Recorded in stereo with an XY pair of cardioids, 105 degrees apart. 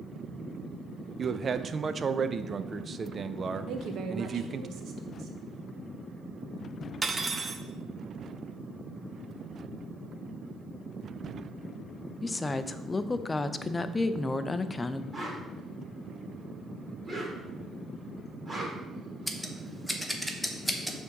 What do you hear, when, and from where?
1.2 s a man speaking: 35° right, 0.5 m
3.7 s a woman speaking: 70° right, 1.1 m
7.0 s cutlery clinking: 20° right, 0.7 m
12.2 s a woman speaking: 25° left, 0.5 m
15.1 s a whoosh: 20° right, 1.9 m
19.3 s scissors: 5° left, 0.9 m